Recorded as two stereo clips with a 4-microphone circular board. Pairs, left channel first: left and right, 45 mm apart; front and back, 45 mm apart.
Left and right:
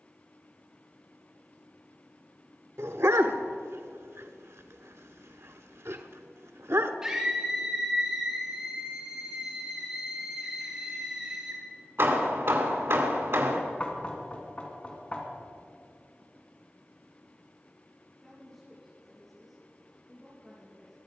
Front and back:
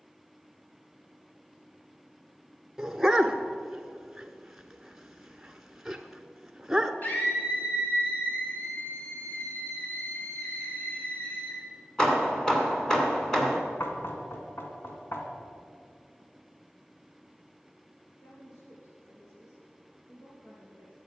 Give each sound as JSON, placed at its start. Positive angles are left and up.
{"t": 2.8, "sound": "a dog barking", "azimuth_deg": -100, "distance_m": 0.9}
{"t": 7.0, "sound": "a scream", "azimuth_deg": -20, "distance_m": 1.9}
{"t": 12.0, "sound": "hammering", "azimuth_deg": -75, "distance_m": 2.0}
{"t": 13.8, "sound": "knocking", "azimuth_deg": 30, "distance_m": 2.0}
{"t": 18.2, "sound": "a woman speaking", "azimuth_deg": 5, "distance_m": 4.5}